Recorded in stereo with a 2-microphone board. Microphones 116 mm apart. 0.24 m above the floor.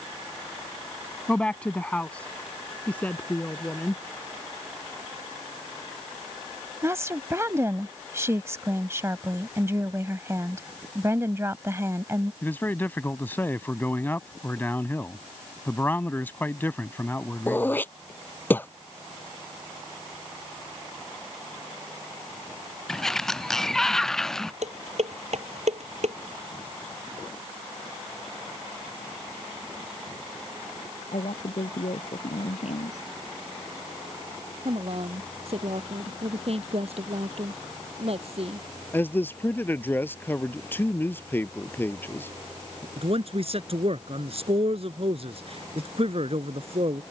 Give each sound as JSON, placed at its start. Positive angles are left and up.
{"t": 1.3, "sound": "a woman speaking", "side_deg": 10}
{"t": 6.8, "sound": "a woman speaking", "side_deg": -25}
{"t": 12.4, "sound": "a man speaking", "side_deg": 15}
{"t": 17.5, "sound": "throat clearing", "side_deg": 15}
{"t": 22.9, "sound": "a sliding door", "side_deg": 5}
{"t": 24.6, "sound": "dishes clattering", "side_deg": -75}
{"t": 31.1, "sound": "a woman speaking", "side_deg": 70}
{"t": 34.6, "sound": "a woman speaking", "side_deg": -60}
{"t": 38.9, "sound": "a man speaking", "side_deg": 15}
{"t": 43.0, "sound": "a man speaking", "side_deg": -60}